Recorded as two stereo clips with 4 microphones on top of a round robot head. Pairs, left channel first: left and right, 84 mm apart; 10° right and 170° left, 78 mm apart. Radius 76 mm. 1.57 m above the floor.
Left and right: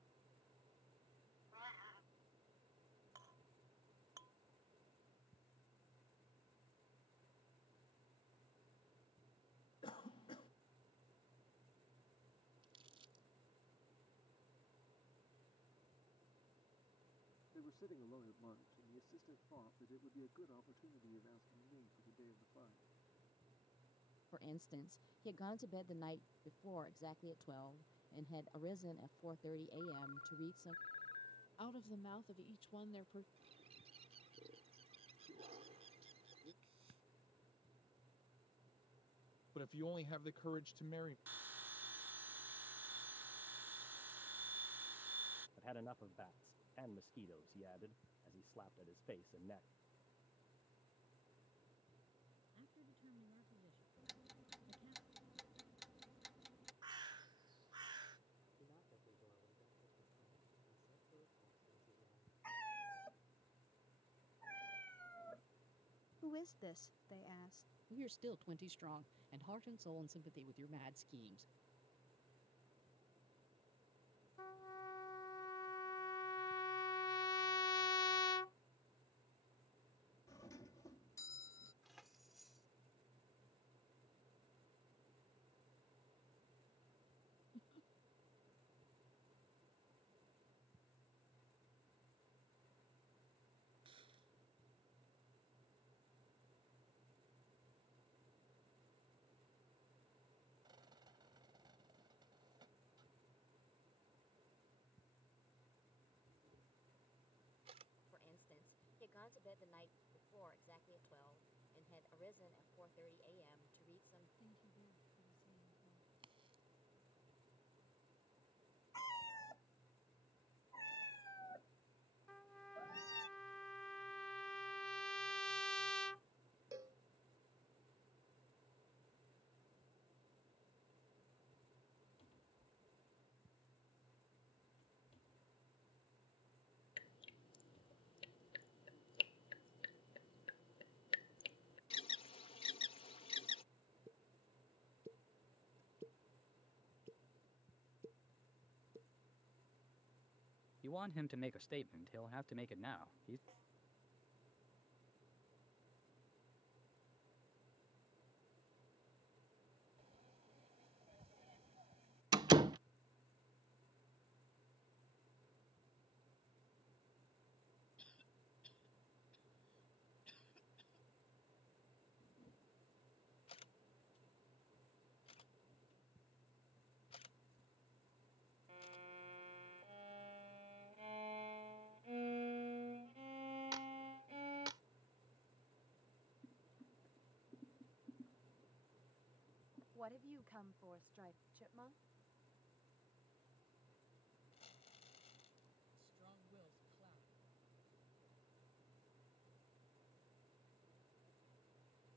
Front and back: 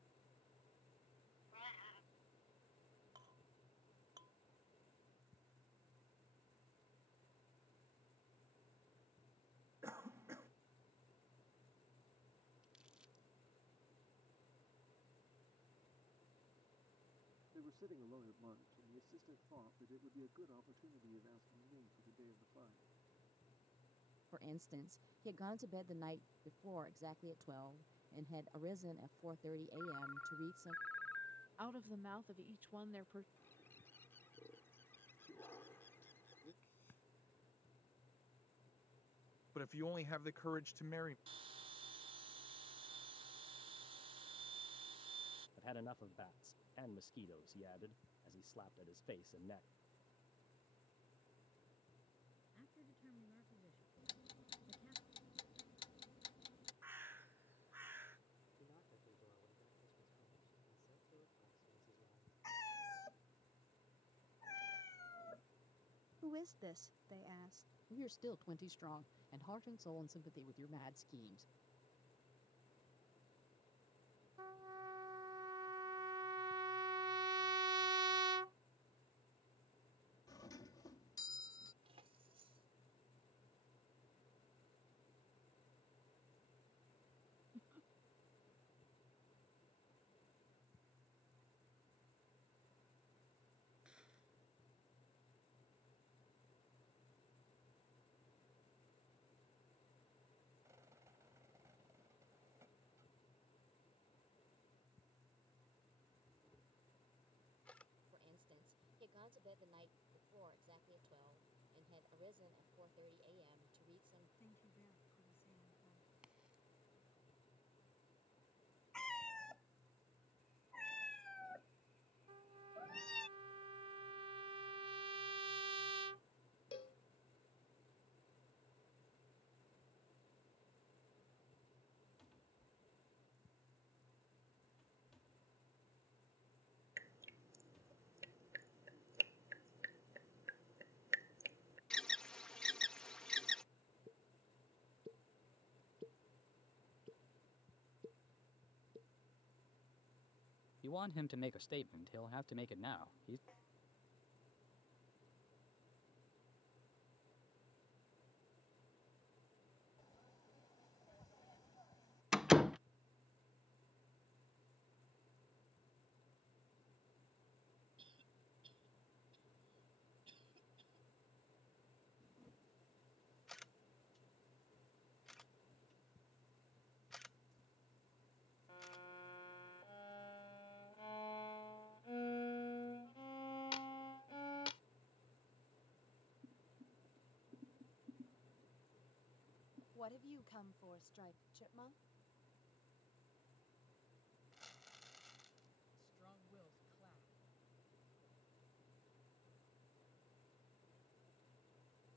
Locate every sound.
1.5 s a cat meowing: 30° right
3.1 s a clink: 140° right
9.8 s a cough: 110° left
12.6 s crumpling: 110° right
17.5 s a man speaking: 135° left
24.3 s a woman speaking: 125° left
29.8 s a ringtone: 65° left
31.6 s a woman speaking: 100° left
33.4 s a bird: 80° right
36.6 s a whoosh: 80° right
39.5 s a man speaking: 45° left
41.3 s a bell: 155° right
45.6 s a man speaking: 15° left
52.5 s a man speaking: 100° right
54.0 s ticking: straight ahead
56.8 s a bird: 125° right
58.6 s a man speaking: 25° left
62.4 s a cat meowing: 15° left
66.2 s a woman speaking: 130° left
67.9 s a woman speaking: 65° right
74.4 s a trumpet: 135° left
80.3 s a doorbell: 30° left
81.8 s keys jangling: straight behind
87.5 s laughter: 100° left
93.8 s a gunshot: 110° right
100.6 s a rattle: 130° right
106.3 s a camera shutter: 90° right
108.1 s a woman speaking: 160° left
114.4 s a woman speaking: 50° left
116.2 s a crack: 110° right
118.9 s a cat meowing: 60° left
122.3 s a trumpet: 170° left
126.7 s a cowbell: 30° right
132.2 s a cupboard door: 75° left
137.0 s dripping: 115° left
141.9 s an alarm: 70° left
144.1 s a pop: 145° right
150.8 s a man speaking: 10° left
153.5 s a snare drum: 90° right
160.0 s frying: 70° right
162.3 s a door slam: 105° right
168.0 s a cough: 165° left
172.2 s a camera shutter: 75° left
178.7 s a violin: 60° right
183.7 s a clap: 35° right
186.4 s boiling: 170° left
189.9 s a woman speaking: 15° right
194.5 s crumpling: 80° left
196.0 s a woman speaking: 95° right